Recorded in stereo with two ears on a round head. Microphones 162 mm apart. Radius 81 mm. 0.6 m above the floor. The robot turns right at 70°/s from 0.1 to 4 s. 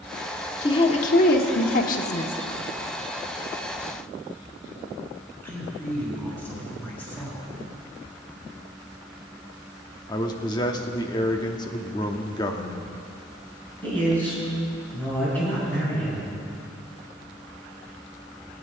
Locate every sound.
0.6 s a woman speaking: 25° left, 1.1 m; by 2.4 s 145° left, 1.1 m
5.4 s a woman speaking: 10° left (ahead or behind), 3 m
10.1 s a man speaking: 25° left (ahead or behind), 0.9 m
13.8 s a man speaking: 10° left (ahead or behind), 5 m